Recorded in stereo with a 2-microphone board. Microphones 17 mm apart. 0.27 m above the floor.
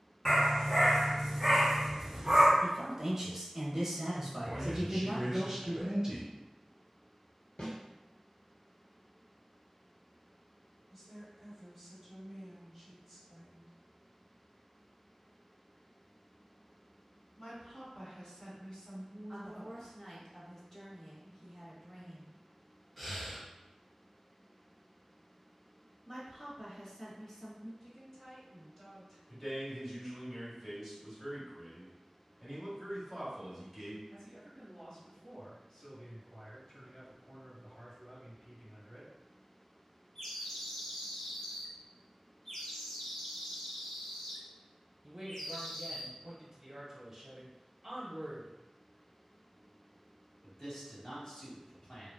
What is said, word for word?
He felt anxious and dissatisfied as if he did not go stupidity. Was there ever such a man? She exclaimed. My papa has sent me some wool. On the fourth night of his journeying, he had a dream. My papa has sent me some digging tight and dog. Today, his usually merry face was very grave, and he looked very thoughtful as he gave. Has he ever been lost before? Sylvia inquired, turning up a corner of the hearth rug and peeping under it. He waved his arm again and pointed to the archway, shouting, "Onward!" But this did not suit the plan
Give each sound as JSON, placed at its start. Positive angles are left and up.
{"t": 0.2, "sound": "a dog barking", "side_deg": 50, "distance_m": 1.1}
{"t": 2.6, "sound": "a man speaking", "side_deg": -25, "distance_m": 1.0}
{"t": 4.5, "sound": "a man speaking", "side_deg": -25, "distance_m": 1.2}
{"t": 7.6, "sound": "a snare drum", "side_deg": 55, "distance_m": 1.4}
{"t": 10.9, "sound": "a woman speaking", "side_deg": 10, "distance_m": 1.3}
{"t": 17.4, "sound": "a woman speaking", "side_deg": 45, "distance_m": 1.7}
{"t": 19.3, "sound": "a woman speaking", "side_deg": 20, "distance_m": 1.0}
{"t": 23.0, "sound": "breathing", "side_deg": 10, "distance_m": 0.7}
{"t": 26.1, "sound": "a woman speaking", "side_deg": 20, "distance_m": 0.9}
{"t": 27.8, "sound": "a woman speaking", "side_deg": 20, "distance_m": 1.2}
{"t": 29.3, "sound": "a man speaking", "side_deg": 15, "distance_m": 1.4}
{"t": 34.1, "sound": "a man speaking", "side_deg": 30, "distance_m": 1.7}
{"t": 40.1, "sound": "a bird", "side_deg": 30, "distance_m": 1.0}
{"t": 45.0, "sound": "a man speaking", "side_deg": -25, "distance_m": 1.1}
{"t": 50.4, "sound": "a man speaking", "side_deg": 45, "distance_m": 1.6}